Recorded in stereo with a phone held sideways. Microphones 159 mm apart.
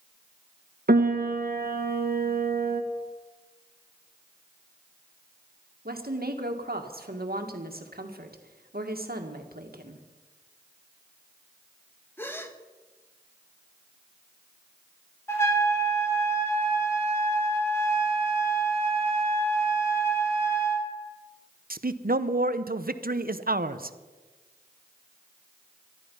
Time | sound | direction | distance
0.9 | a piano | 75° right (ahead or behind) | 1.6 m
5.8 | a woman speaking | 75° right (ahead or behind) | 1.9 m
12.2 | a gasp | 15° left (ahead or behind) | 1.3 m
15.3 | a trumpet | 15° left (ahead or behind) | 3 m
21.7 | a man speaking | 65° right (ahead or behind) | 0.8 m